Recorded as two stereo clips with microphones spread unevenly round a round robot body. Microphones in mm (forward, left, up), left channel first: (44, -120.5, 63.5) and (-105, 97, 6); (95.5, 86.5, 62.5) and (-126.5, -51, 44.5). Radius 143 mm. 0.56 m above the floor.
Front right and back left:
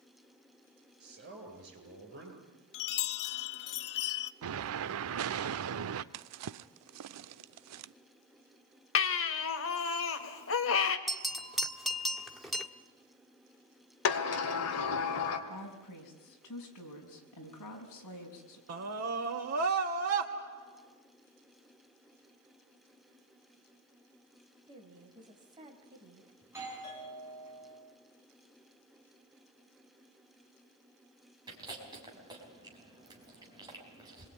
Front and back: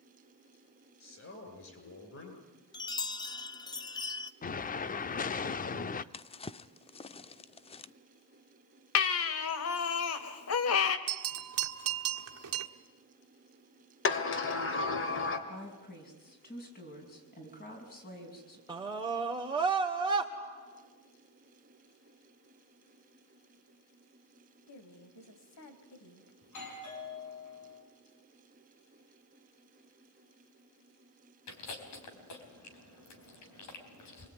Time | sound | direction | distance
1.0 | a man speaking | 70° left | 8.5 m
2.7 | a chime | 45° right | 0.8 m
4.4 | an explosion | 95° left | 0.7 m
6.1 | a drawer | 100° left | 0.6 m
8.9 | a baby crying | 10° right | 1.5 m
11.1 | a bell | 155° right | 1.6 m
14.1 | a sliding door | 15° right | 2 m
15.5 | a woman speaking | 25° right | 6 m
18.7 | a scream | 140° left | 2.5 m
24.7 | a woman speaking | 50° left | 3.5 m
26.4 | a doorbell | 45° left | 7.5 m
31.5 | chewing | 50° left | 4.5 m